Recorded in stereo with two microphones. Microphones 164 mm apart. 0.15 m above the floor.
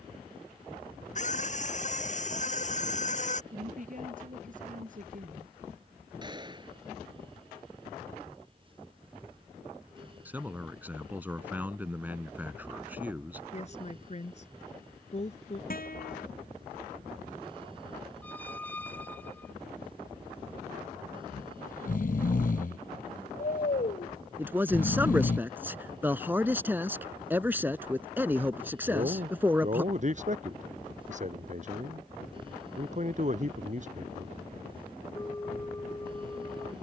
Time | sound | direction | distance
1.1 | a scream | 45° left (ahead or behind) | ?
3.5 | a woman speaking | 55° right (ahead or behind) | ?
6.2 | a gunshot | 25° right (ahead or behind) | ?
10.2 | a man speaking | 10° right (ahead or behind) | ?
13.5 | a woman speaking | 45° left (ahead or behind) | ?
15.7 | a guitar | 60° left (ahead or behind) | ?
18.2 | a squeak | 10° left (ahead or behind) | ?
21.3 | snoring | 60° left (ahead or behind) | ?
24.4 | a man speaking | 10° right (ahead or behind) | ?
28.8 | a man speaking | 50° right (ahead or behind) | ?
35.1 | a bell | 20° left (ahead or behind) | ?